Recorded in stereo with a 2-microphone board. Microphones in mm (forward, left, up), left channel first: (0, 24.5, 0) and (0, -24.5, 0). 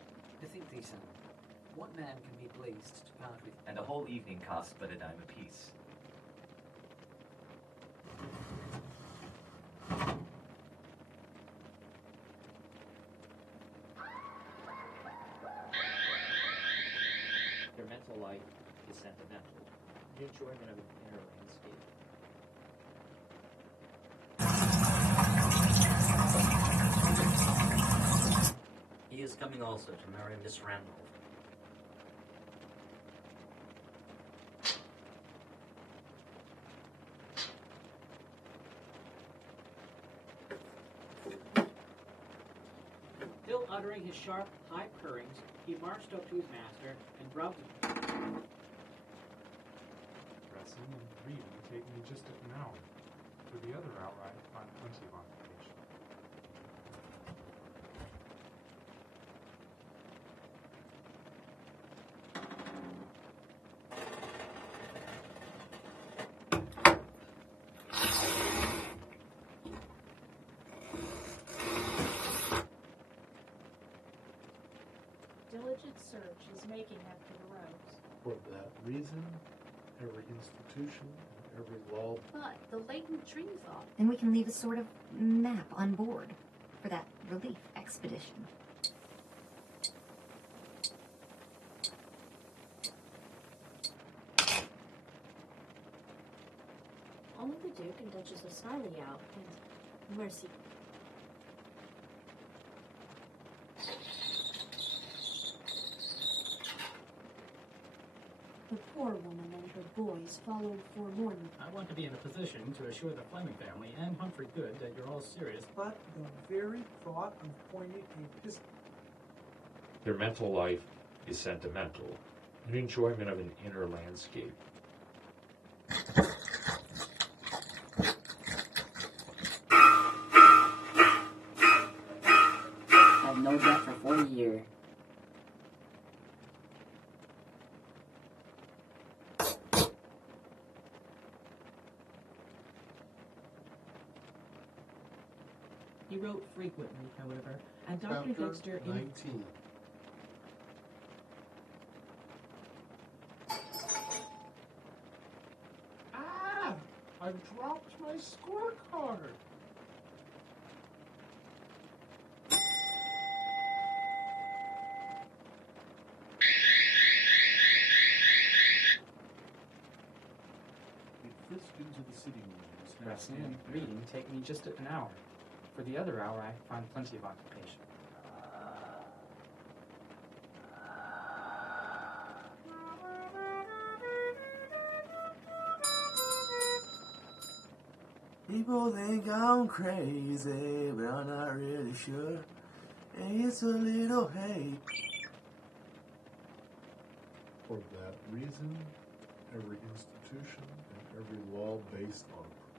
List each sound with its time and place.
0.4 s a man speaking: centre (ahead or behind), 1.4 m
3.7 s a man speaking: 20° left (ahead or behind), 1.7 m
8.0 s a drawer: 45° left (ahead or behind), 0.8 m
14.0 s laughter: 30° left (ahead or behind), 1.8 m
15.7 s an alarm: 20° left (ahead or behind), 2 m
17.8 s a man speaking: 30° left (ahead or behind), 1.3 m
24.4 s dripping: 50° right (ahead or behind), 0.9 m
29.1 s a man speaking: 40° left (ahead or behind), 1.9 m
34.6 s dishes clattering: 20° left (ahead or behind), 1.7 m
40.5 s a drawer: 15° left (ahead or behind), 1.0 m
43.5 s a man speaking: 10° left (ahead or behind), 1.9 m
47.8 s a cupboard door: 55° left (ahead or behind), 0.5 m
50.5 s a man speaking: 5° left (ahead or behind), 1.3 m
56.5 s a cupboard door: 30° left (ahead or behind), 1.9 m
62.4 s a cupboard door: 30° left (ahead or behind), 0.9 m
63.9 s a rattle: 30° left (ahead or behind), 1.0 m
66.5 s a sliding door: 30° left (ahead or behind), 0.5 m
72.0 s a thud: 80° left, 0.7 m
75.5 s a woman speaking: 5° left (ahead or behind), 1.0 m
78.2 s a man speaking: 25° left (ahead or behind), 1.1 m
82.3 s a woman speaking: 25° left (ahead or behind), 1.5 m
84.0 s a woman speaking: 15° right (ahead or behind), 1.0 m
88.8 s ticking: 10° right (ahead or behind), 0.8 m
94.4 s tearing paper: 20° left (ahead or behind), 0.5 m
97.3 s a woman speaking: 15° left (ahead or behind), 1.3 m
103.8 s cutlery clinking: 40° left (ahead or behind), 1.6 m
108.7 s a woman speaking: 25° right (ahead or behind), 1.1 m
111.6 s a man speaking: 30° left (ahead or behind), 2.0 m
115.8 s a woman speaking: 40° left (ahead or behind), 1.6 m
120.0 s a man speaking: 25° right (ahead or behind), 1.1 m
125.9 s chewing: 70° right (ahead or behind), 0.8 m
129.7 s hammering: 20° left (ahead or behind), 1.4 m
133.2 s a man speaking: 5° left (ahead or behind), 1.8 m
139.4 s writing: 35° left (ahead or behind), 1.4 m
146.1 s a woman speaking: 20° right (ahead or behind), 1.2 m
148.1 s a man speaking: 40° left (ahead or behind), 1.3 m
153.5 s a doorbell: 15° left (ahead or behind), 2 m
156.1 s a woman speaking: 10° right (ahead or behind), 1.5 m
162.5 s a bell: 50° left (ahead or behind), 1.6 m
166.4 s an alarm: 40° left (ahead or behind), 0.9 m
171.2 s a man speaking: 15° left (ahead or behind), 2 m
173.0 s a man speaking: 20° left (ahead or behind), 1.1 m
178.1 s breathing: 20° right (ahead or behind), 0.6 m
182.7 s a flute: 75° left (ahead or behind), 0.8 m
185.8 s a doorbell: 15° left (ahead or behind), 2.5 m
188.5 s singing: 65° left (ahead or behind), 0.5 m
194.9 s a ringtone: 35° right (ahead or behind), 0.5 m
197.7 s a man speaking: 45° left (ahead or behind), 1.4 m